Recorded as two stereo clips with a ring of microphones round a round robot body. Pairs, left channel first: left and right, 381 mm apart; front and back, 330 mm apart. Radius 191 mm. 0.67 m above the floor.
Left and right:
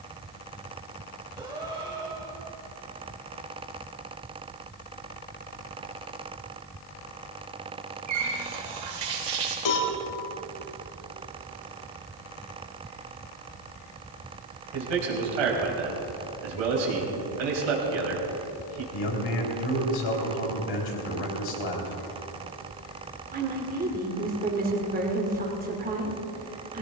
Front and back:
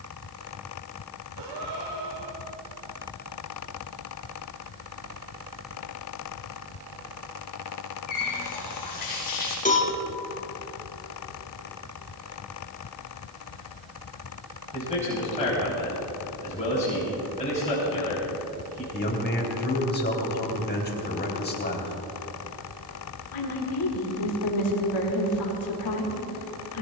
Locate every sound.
1.4 s a gasp: 170° right, 3 m
8.1 s a running tap: 70° right, 6 m
9.7 s a cowbell: 70° left, 2.5 m
14.7 s a man speaking: 75° right, 4.5 m
18.9 s a man speaking: 60° left, 3.5 m
23.3 s a woman speaking: 25° right, 2.5 m